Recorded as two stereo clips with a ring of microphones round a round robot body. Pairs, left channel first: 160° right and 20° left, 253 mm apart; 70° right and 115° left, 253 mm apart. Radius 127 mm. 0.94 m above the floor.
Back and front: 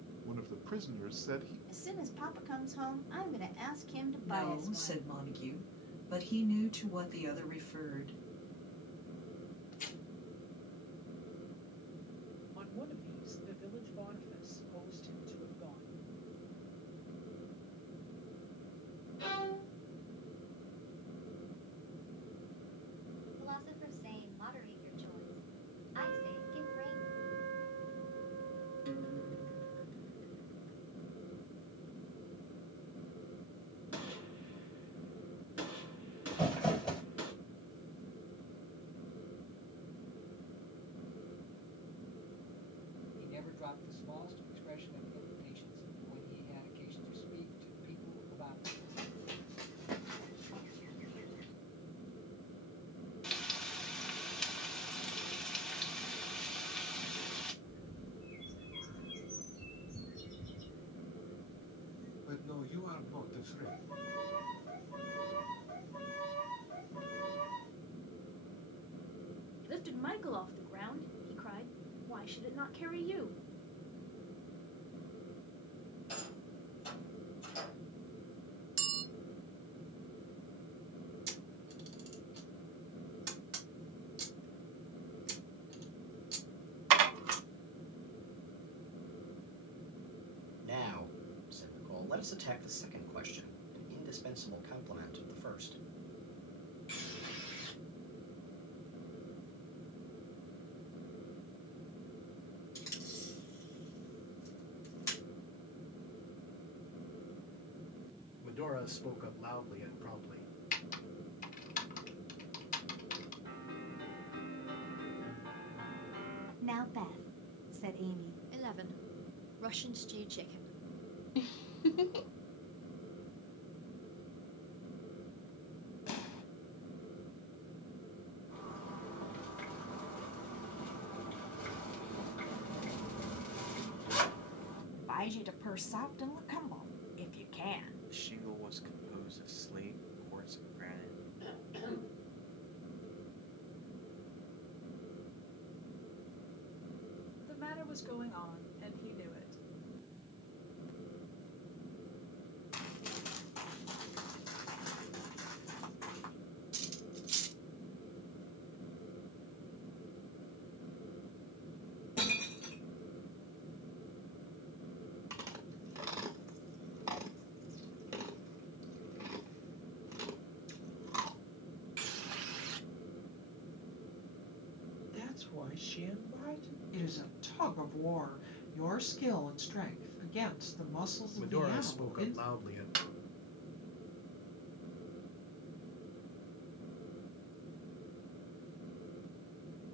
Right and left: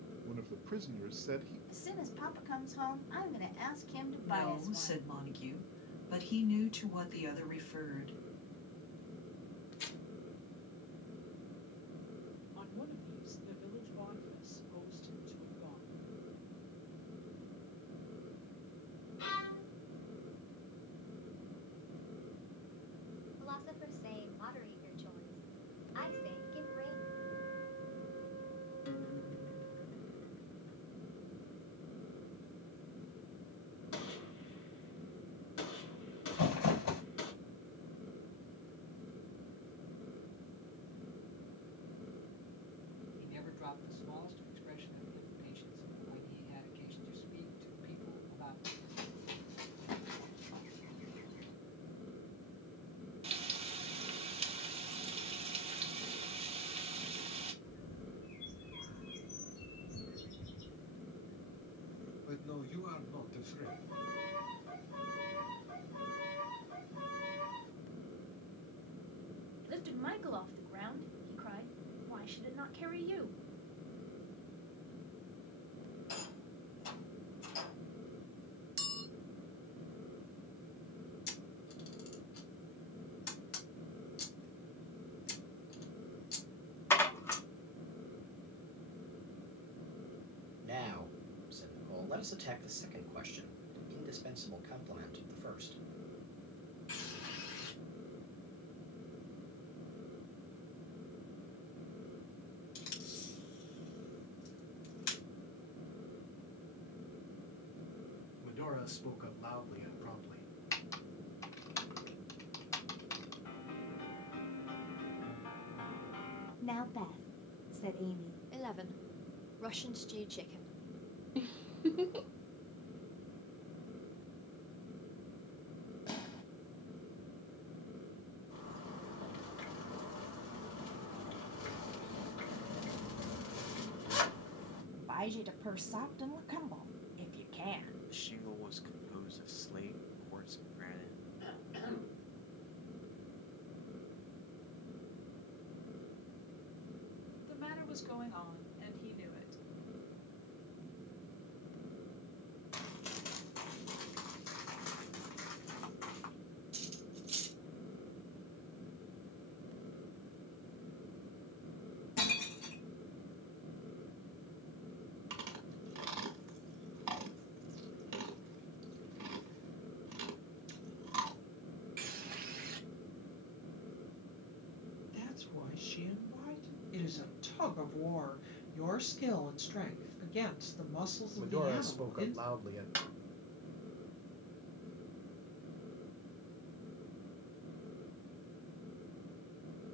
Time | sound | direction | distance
0.2 | a man speaking | 60° left | 0.7 m
1.7 | a woman speaking | 65° right | 2.5 m
4.2 | a woman speaking | 80° right | 4 m
9.7 | tearing paper | 105° right | 0.7 m
12.6 | a woman speaking | 70° right | 4.5 m
19.2 | a violin | 85° right | 2.5 m
23.4 | a woman speaking | 40° right | 2 m
25.9 | a trumpet | 60° left | 1.9 m
28.9 | a guitar | 35° right | 1.1 m
33.9 | a gunshot | 60° right | 4.5 m
36.3 | crumpling | 70° right | 4.5 m
43.2 | a man speaking | 85° right | 5 m
48.6 | running footsteps | 80° right | 2.5 m
53.2 | frying | 120° left | 0.6 m
57.6 | a bird | 70° right | 3.5 m
62.2 | a man speaking | 85° right | 2 m
63.6 | a violin | 75° right | 3.5 m
69.6 | a woman speaking | 110° left | 1.3 m
76.1 | a rattle | 90° right | 4 m
78.8 | a bell | 60° left | 1.3 m
81.3 | a camera shutter | 20° right | 1.5 m
86.9 | dishes clattering | 15° left | 0.9 m
90.6 | a man speaking | 60° left | 2 m
96.9 | a bird | 85° right | 3.5 m
102.8 | tape being pulled | 80° right | 4 m
108.4 | a man speaking | 65° right | 4 m
110.7 | typing on a keyboard | 135° right | 0.8 m
113.5 | a piano | 55° right | 2.5 m
116.6 | a woman speaking | 5° left | 0.8 m
118.5 | a woman speaking | 25° left | 0.6 m
121.3 | a giggle | 165° right | 0.5 m
126.1 | an explosion | 140° right | 0.8 m
128.5 | a zipper | 75° right | 4 m
134.9 | a woman speaking | 175° right | 0.8 m
138.1 | a man speaking | 30° right | 0.8 m
141.4 | a cough | 85° right | 4.5 m
147.4 | a woman speaking | 80° right | 1.7 m
152.7 | running footsteps | 140° right | 1.0 m
156.7 | cutlery clinking | 45° left | 0.6 m
162.2 | breaking glass | 85° right | 4.5 m
165.3 | chewing | 100° left | 1.5 m
172.0 | a bird | 55° left | 0.5 m
175.1 | a woman speaking | 70° right | 4 m
176.9 | a woman speaking | 120° right | 1.0 m
181.4 | a man speaking | straight behind | 0.8 m
182.9 | a snare drum | 30° left | 1.1 m